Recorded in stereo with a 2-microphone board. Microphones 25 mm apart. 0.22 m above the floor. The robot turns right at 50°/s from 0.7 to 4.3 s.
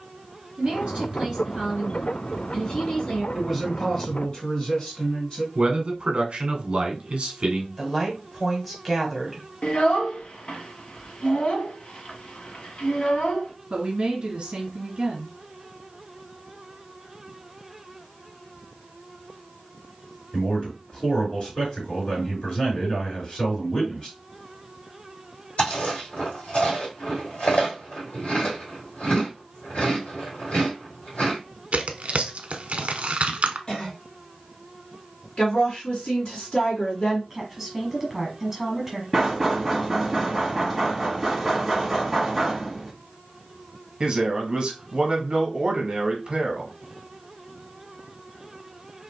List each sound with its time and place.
0.6 s a woman speaking: 65° right, 2.5 m; by 3.2 s 60° left, 2.5 m
3.3 s a man speaking: 5° right, 1.9 m; by 5.5 s 45° left, 1.9 m
5.5 s a man speaking: 50° right (ahead or behind), 1.6 m
7.8 s a woman speaking: 10° left (ahead or behind), 1.3 m
9.6 s a child speaking: 50° left (ahead or behind), 0.9 m
13.7 s a woman speaking: 40° right (ahead or behind), 1.5 m
20.3 s a man speaking: 55° left (ahead or behind), 3 m
25.6 s chewing: 75° left (ahead or behind), 2.5 m
31.7 s tearing paper: 60° right (ahead or behind), 0.6 m
33.7 s a cough: 40° left (ahead or behind), 2 m
35.4 s a woman speaking: 60° left (ahead or behind), 2.5 m
37.3 s a woman speaking: 5° right (ahead or behind), 1.2 m
39.1 s knocking: 5° right (ahead or behind), 1.1 m
44.0 s a man speaking: 40° right (ahead or behind), 1.2 m